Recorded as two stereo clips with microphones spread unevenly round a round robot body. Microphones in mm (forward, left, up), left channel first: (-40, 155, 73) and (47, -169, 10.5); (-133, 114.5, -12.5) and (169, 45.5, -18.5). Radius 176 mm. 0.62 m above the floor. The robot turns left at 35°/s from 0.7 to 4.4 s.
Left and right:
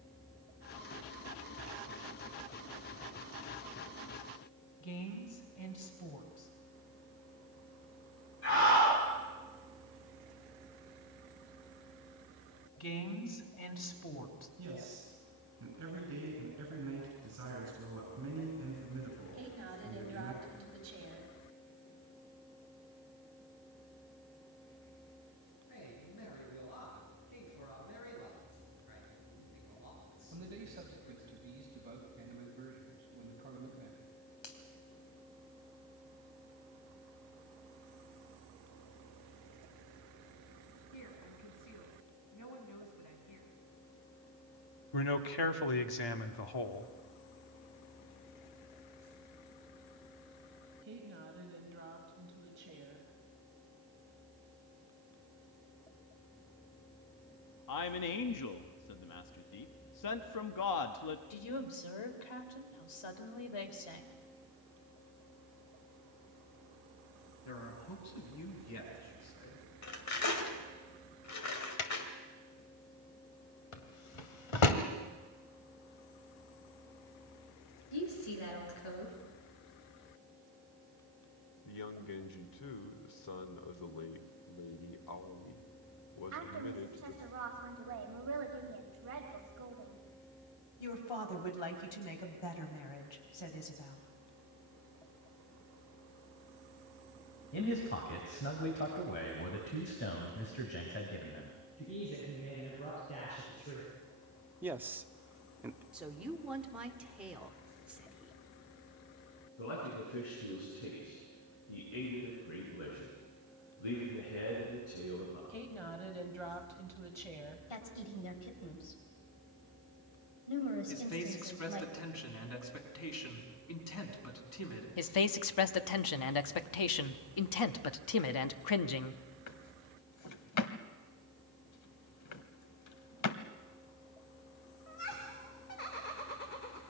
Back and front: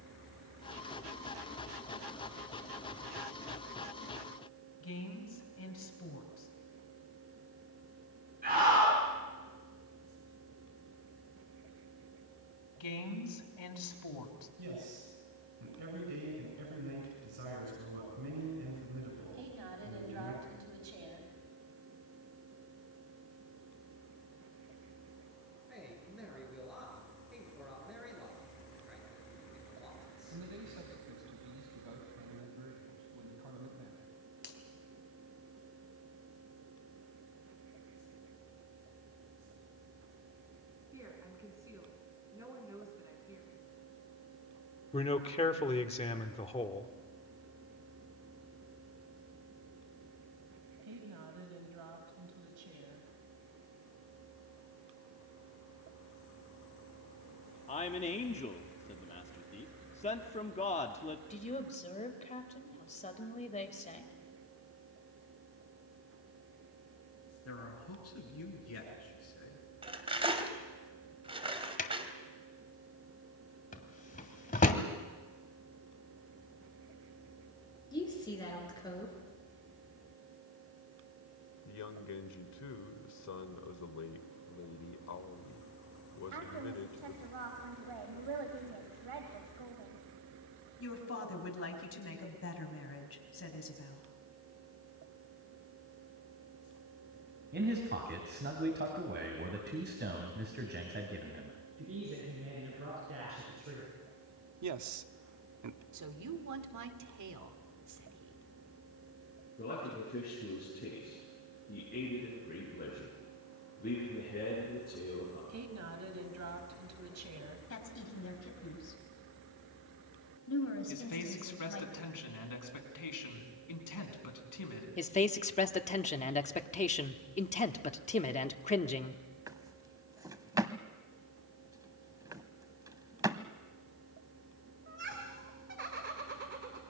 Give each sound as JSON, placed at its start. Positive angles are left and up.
{"t": 4.8, "sound": "a woman speaking", "azimuth_deg": 125, "distance_m": 4.0}
{"t": 8.4, "sound": "a scream", "azimuth_deg": 50, "distance_m": 8.5}
{"t": 12.8, "sound": "a woman speaking", "azimuth_deg": 160, "distance_m": 4.0}
{"t": 14.6, "sound": "a man speaking", "azimuth_deg": -25, "distance_m": 7.0}
{"t": 19.3, "sound": "a woman speaking", "azimuth_deg": -25, "distance_m": 4.5}
{"t": 25.7, "sound": "a man speaking", "azimuth_deg": 75, "distance_m": 8.0}
{"t": 30.3, "sound": "a man speaking", "azimuth_deg": -10, "distance_m": 3.5}
{"t": 34.4, "sound": "a finger snap", "azimuth_deg": 110, "distance_m": 3.5}
{"t": 40.9, "sound": "a woman speaking", "azimuth_deg": 65, "distance_m": 7.0}
{"t": 44.9, "sound": "a man speaking", "azimuth_deg": 100, "distance_m": 2.0}
{"t": 50.8, "sound": "a woman speaking", "azimuth_deg": -20, "distance_m": 3.5}
{"t": 57.7, "sound": "a man speaking", "azimuth_deg": 105, "distance_m": 1.1}
{"t": 61.3, "sound": "a woman speaking", "azimuth_deg": 100, "distance_m": 3.5}
{"t": 67.5, "sound": "a man speaking", "azimuth_deg": 125, "distance_m": 9.0}
{"t": 69.8, "sound": "cutlery clinking", "azimuth_deg": 60, "distance_m": 2.5}
{"t": 71.8, "sound": "a drawer", "azimuth_deg": 100, "distance_m": 2.0}
{"t": 77.9, "sound": "a woman speaking", "azimuth_deg": 90, "distance_m": 8.5}
{"t": 81.7, "sound": "a man speaking", "azimuth_deg": 135, "distance_m": 2.0}
{"t": 86.3, "sound": "a woman speaking", "azimuth_deg": -30, "distance_m": 3.0}
{"t": 90.8, "sound": "a woman speaking", "azimuth_deg": 120, "distance_m": 5.0}
{"t": 97.5, "sound": "a man speaking", "azimuth_deg": 45, "distance_m": 3.5}
{"t": 101.8, "sound": "a man speaking", "azimuth_deg": 35, "distance_m": 8.5}
{"t": 104.6, "sound": "a man speaking", "azimuth_deg": 0, "distance_m": 1.0}
{"t": 105.9, "sound": "a woman speaking", "azimuth_deg": 5, "distance_m": 2.0}
{"t": 109.6, "sound": "a man speaking", "azimuth_deg": 105, "distance_m": 9.0}
{"t": 115.5, "sound": "a woman speaking", "azimuth_deg": 20, "distance_m": 4.0}
{"t": 117.7, "sound": "a woman speaking", "azimuth_deg": 125, "distance_m": 4.5}
{"t": 120.9, "sound": "a man speaking", "azimuth_deg": 150, "distance_m": 4.5}
{"t": 125.0, "sound": "a man speaking", "azimuth_deg": 105, "distance_m": 1.2}
{"t": 129.5, "sound": "a drawer", "azimuth_deg": 65, "distance_m": 1.0}
{"t": 134.9, "sound": "laughter", "azimuth_deg": 40, "distance_m": 2.0}